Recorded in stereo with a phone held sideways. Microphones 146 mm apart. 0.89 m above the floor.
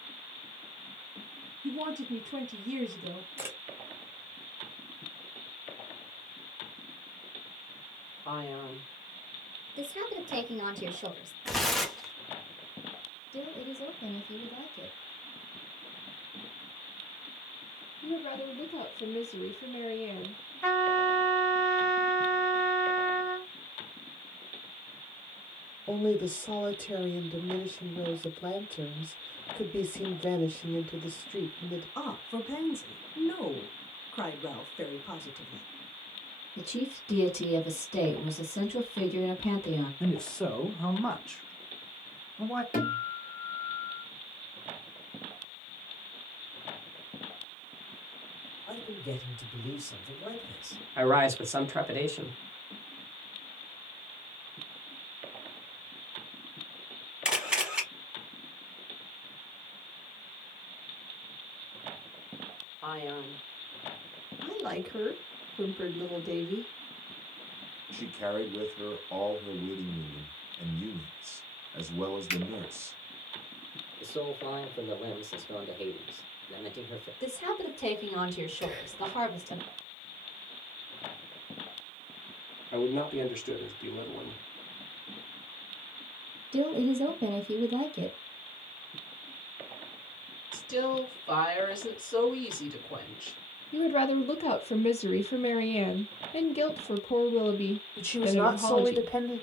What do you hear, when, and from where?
1.6 s a woman speaking: 55° right (ahead or behind), 0.7 m
3.4 s a camera shutter: 15° right (ahead or behind), 0.7 m
8.2 s a man speaking: 25° left (ahead or behind), 1.2 m
9.8 s a woman speaking: 55° right (ahead or behind), 0.9 m
11.4 s tearing paper: centre (ahead or behind), 0.6 m
13.3 s a woman speaking: 45° left (ahead or behind), 0.9 m
18.0 s a woman speaking: 50° left (ahead or behind), 0.5 m
20.6 s a trumpet: 15° left (ahead or behind), 1.1 m
25.9 s a woman speaking: 10° left (ahead or behind), 1.5 m
31.9 s a woman speaking: 20° left (ahead or behind), 1.0 m
36.6 s a woman speaking: 45° left (ahead or behind), 0.9 m
40.0 s a man speaking: 5° left (ahead or behind), 0.8 m
42.7 s a guitar: 60° left (ahead or behind), 1.6 m
48.7 s a man speaking: 20° left (ahead or behind), 1.8 m
51.0 s a man speaking: 15° right (ahead or behind), 0.8 m
57.2 s a camera shutter: 5° right (ahead or behind), 1.0 m
62.8 s a man speaking: centre (ahead or behind), 1.0 m
64.4 s a woman speaking: centre (ahead or behind), 1.0 m
67.9 s a man speaking: 15° right (ahead or behind), 0.8 m
72.3 s a finger snap: 40° left (ahead or behind), 1.7 m
74.0 s a man speaking: 40° left (ahead or behind), 1.4 m
77.2 s a woman speaking: 45° left (ahead or behind), 1.3 m
78.6 s whispering: centre (ahead or behind), 1.2 m
82.7 s a man speaking: 65° left (ahead or behind), 1.6 m
86.5 s a woman speaking: 40° right (ahead or behind), 0.6 m
90.5 s a woman speaking: 60° left (ahead or behind), 1.8 m
93.7 s a woman speaking: 45° left (ahead or behind), 0.6 m
98.0 s a woman speaking: 15° left (ahead or behind), 1.5 m